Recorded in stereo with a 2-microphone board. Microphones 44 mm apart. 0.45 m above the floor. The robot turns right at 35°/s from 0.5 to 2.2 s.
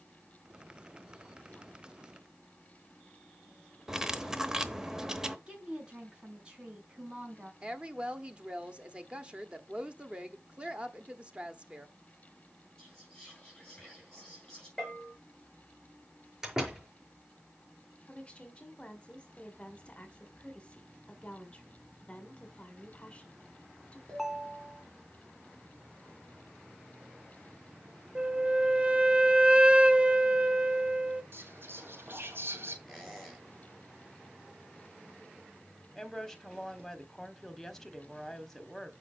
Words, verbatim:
Give me a drink from the tree, Kumanga. Every well he drills is a gusher that blows the rig clear up into the stratosphere. From exchanging glances, they advance to acts of courtesy, of gallantry, then to fiery passion. To Ambrosch come along by the cornfield yesterday where I was at work.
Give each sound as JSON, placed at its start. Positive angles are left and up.
{"t": 3.9, "sound": "cutlery clinking", "side_deg": -15, "distance_m": 0.9}
{"t": 5.5, "sound": "a woman speaking", "side_deg": -20, "distance_m": 4.5}
{"t": 7.6, "sound": "a woman speaking", "side_deg": -25, "distance_m": 1.1}
{"t": 12.8, "sound": "whispering", "side_deg": 15, "distance_m": 6.5}
{"t": 14.8, "sound": "a bell", "side_deg": 5, "distance_m": 6.5}
{"t": 16.4, "sound": "a door slam", "side_deg": -15, "distance_m": 6.5}
{"t": 18.1, "sound": "a woman speaking", "side_deg": 25, "distance_m": 1.8}
{"t": 24.1, "sound": "a ringtone", "side_deg": 0, "distance_m": 2.5}
{"t": 28.1, "sound": "a flute", "side_deg": -30, "distance_m": 0.6}
{"t": 31.3, "sound": "whispering", "side_deg": -60, "distance_m": 2.5}
{"t": 32.9, "sound": "a squeak", "side_deg": 0, "distance_m": 4.0}
{"t": 36.0, "sound": "a woman speaking", "side_deg": 5, "distance_m": 1.3}